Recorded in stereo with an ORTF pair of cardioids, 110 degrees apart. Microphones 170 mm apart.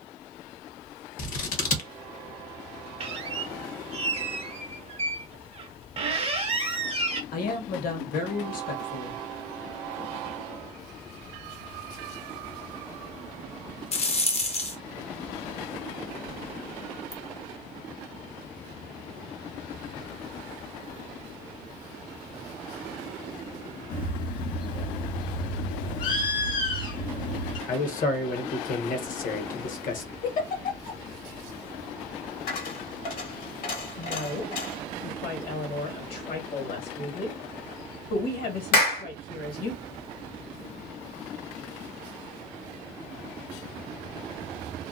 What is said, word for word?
I am, madame, very respectfully. I was sorry when it became necessary to discuss it. No, you find Eleanor a trifle less rudely, but we have as much right here as you.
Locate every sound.
1.2 s scissors: 55° left, 0.8 m
3.0 s a squeak: 35° right, 0.6 m
7.3 s a man speaking: 65° left, 1.1 m
13.9 s a rattle: 40° left, 0.6 m
17.1 s a ringtone: 45° left, 0.9 m
23.9 s a bird: 60° left, 1.5 m
27.7 s a man speaking: 55° left, 0.8 m
30.2 s a giggle: 60° left, 1.0 m
32.5 s a dropped coin: 60° left, 1.5 m
34.0 s a woman speaking: 65° left, 1.4 m
38.7 s a clap: 65° left, 1.3 m